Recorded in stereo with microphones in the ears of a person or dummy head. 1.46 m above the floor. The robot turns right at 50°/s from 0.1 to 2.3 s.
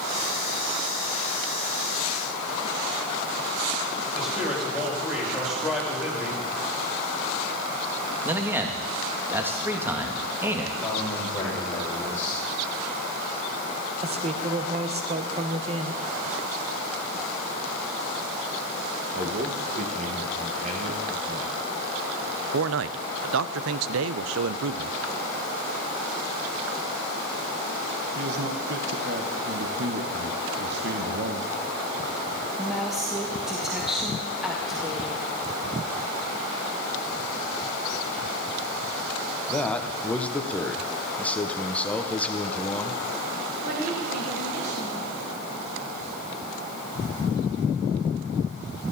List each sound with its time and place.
4.1 s a man speaking: 5° right (ahead or behind), 6.5 m
8.2 s a man speaking: 15° right (ahead or behind), 1.7 m
10.8 s a man speaking: 15° left (ahead or behind), 4.5 m
14.0 s a woman speaking: 35° right (ahead or behind), 1.2 m
19.1 s a man speaking: 40° right (ahead or behind), 1.6 m
22.5 s a man speaking: 75° right (ahead or behind), 0.7 m
28.1 s a man speaking: 60° right (ahead or behind), 1.3 m
32.6 s a woman speaking: centre (ahead or behind), 1.7 m
39.5 s a man speaking: 10° left (ahead or behind), 1.0 m
43.6 s a woman speaking: 55° right (ahead or behind), 7 m